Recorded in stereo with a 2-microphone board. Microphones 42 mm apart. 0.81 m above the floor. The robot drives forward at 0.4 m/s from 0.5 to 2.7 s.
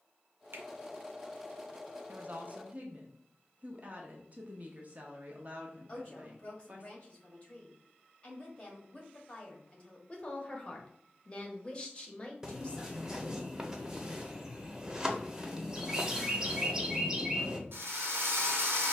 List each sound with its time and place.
0.5 s a finger snap: 60° right (ahead or behind), 0.8 m
2.1 s a woman speaking: 45° right (ahead or behind), 0.5 m; by 6.9 s 35° right (ahead or behind), 0.7 m
5.9 s a woman speaking: 30° left (ahead or behind), 1.5 m
10.1 s a woman speaking: 30° left (ahead or behind), 0.8 m
12.4 s a bird: 15° right (ahead or behind), 0.7 m
17.7 s a drill: 65° right (ahead or behind), 1.3 m